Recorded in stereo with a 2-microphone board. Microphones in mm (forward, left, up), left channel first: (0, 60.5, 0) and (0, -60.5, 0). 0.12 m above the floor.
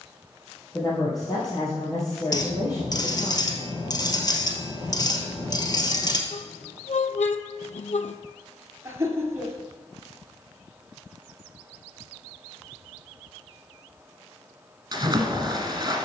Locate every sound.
0.7 s a woman speaking: 30° left (ahead or behind), 3.5 m
2.3 s a clink: 35° left (ahead or behind), 1.5 m
6.3 s a squeak: 80° left, 0.5 m
8.8 s laughter: 20° right (ahead or behind), 2 m
14.9 s a splash: 35° right (ahead or behind), 1.9 m